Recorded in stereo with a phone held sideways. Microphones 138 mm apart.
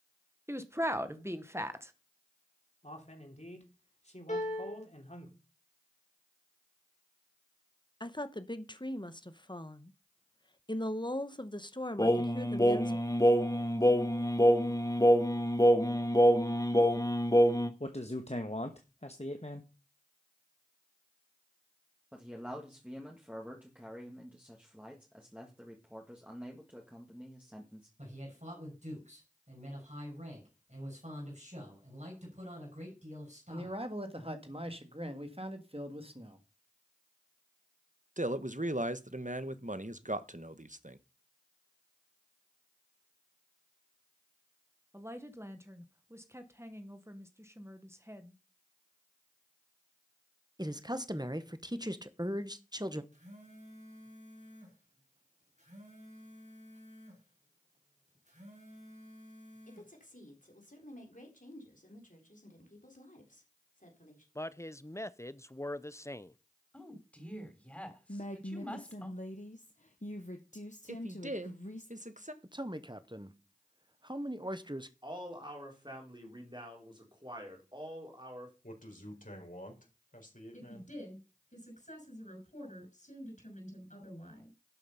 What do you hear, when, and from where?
0.5 s a woman speaking: 20° right (ahead or behind), 1.1 m
2.8 s a man speaking: 55° left (ahead or behind), 3 m
4.3 s a piano: 60° left (ahead or behind), 5 m
8.0 s a woman speaking: 35° left (ahead or behind), 0.8 m
12.0 s singing: 25° left (ahead or behind), 1.2 m
17.8 s a man speaking: 50° left (ahead or behind), 1.0 m
22.1 s a man speaking: 10° right (ahead or behind), 1.7 m
28.0 s a man speaking: 60° right (ahead or behind), 6.5 m
33.5 s a man speaking: 45° right (ahead or behind), 1.6 m
38.2 s a man speaking: 70° right (ahead or behind), 0.9 m
44.9 s a woman speaking: 20° right (ahead or behind), 1.1 m
50.6 s a man speaking: 30° right (ahead or behind), 1.1 m
53.1 s a phone buzzing: 65° right (ahead or behind), 5 m
59.7 s a woman speaking: 75° left (ahead or behind), 3.5 m
64.3 s a man speaking: 20° left (ahead or behind), 0.6 m
66.7 s a woman speaking: 10° left (ahead or behind), 3 m
68.1 s a woman speaking: 65° left (ahead or behind), 1.0 m
70.9 s a woman speaking: 65° right (ahead or behind), 1.3 m
72.4 s a man speaking: 35° right (ahead or behind), 0.8 m
75.0 s a man speaking: 35° right (ahead or behind), 4 m
78.6 s a man speaking: 80° left, 4 m
80.5 s a woman speaking: 65° left (ahead or behind), 6 m